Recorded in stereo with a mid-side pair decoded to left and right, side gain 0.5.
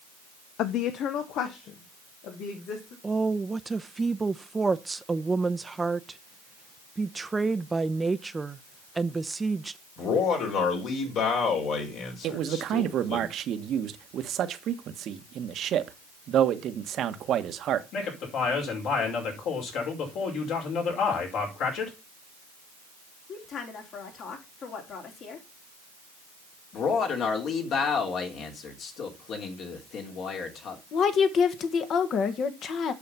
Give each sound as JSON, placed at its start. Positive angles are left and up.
{"t": 0.6, "sound": "a woman speaking", "azimuth_deg": 70, "distance_m": 0.6}
{"t": 3.0, "sound": "a woman speaking", "azimuth_deg": -20, "distance_m": 0.7}
{"t": 10.0, "sound": "a man speaking", "azimuth_deg": 70, "distance_m": 4.5}
{"t": 12.2, "sound": "a man speaking", "azimuth_deg": -60, "distance_m": 1.2}
{"t": 17.9, "sound": "a man speaking", "azimuth_deg": 70, "distance_m": 5.0}
{"t": 23.3, "sound": "a woman speaking", "azimuth_deg": 60, "distance_m": 3.5}
{"t": 26.7, "sound": "a man speaking", "azimuth_deg": 60, "distance_m": 3.0}
{"t": 30.9, "sound": "a woman speaking", "azimuth_deg": 55, "distance_m": 1.7}